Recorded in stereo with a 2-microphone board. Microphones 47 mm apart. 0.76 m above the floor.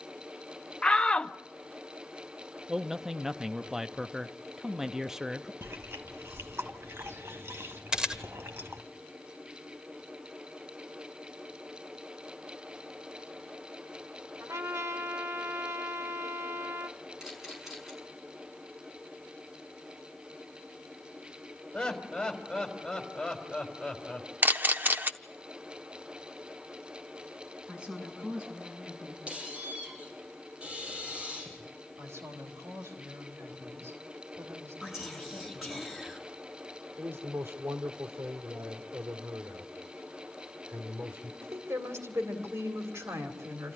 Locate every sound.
0.8 s a shout: 20° left (ahead or behind), 0.8 m
2.7 s a man speaking: 10° right (ahead or behind), 0.6 m
5.6 s chewing: 65° right (ahead or behind), 1.5 m
7.9 s a camera shutter: 15° right (ahead or behind), 0.9 m
14.4 s a trumpet: 80° right, 1.1 m
17.2 s a camera shutter: 5° right (ahead or behind), 6 m
21.7 s laughter: 15° left (ahead or behind), 4 m
24.4 s a camera shutter: 45° right (ahead or behind), 0.8 m
27.7 s a woman speaking: 20° right (ahead or behind), 7.5 m
29.3 s a squeak: 20° right (ahead or behind), 6.5 m
32.0 s a woman speaking: 75° right (ahead or behind), 4 m
34.8 s whispering: 5° right (ahead or behind), 7 m
37.0 s a man speaking: 65° right (ahead or behind), 2.5 m
41.4 s a woman speaking: 75° right (ahead or behind), 3.5 m